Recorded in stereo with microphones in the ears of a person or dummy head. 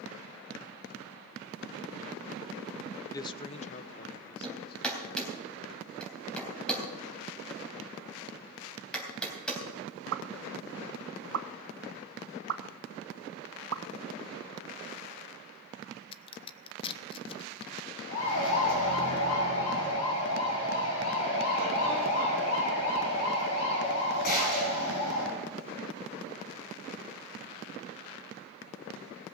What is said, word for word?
It is strange how quiet this is.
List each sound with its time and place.
3.1 s a man speaking: 15° left (ahead or behind), 0.7 m; by 5.4 s 60° left (ahead or behind), 2 m
4.4 s hammering: 5° left (ahead or behind), 3 m
10.1 s a pop: 65° right (ahead or behind), 0.7 m
16.1 s a crack: 25° left (ahead or behind), 0.7 m
18.1 s a siren: 75° left (ahead or behind), 4 m; by 25.2 s 80° left, 10 m
24.2 s a gunshot: 55° left (ahead or behind), 6 m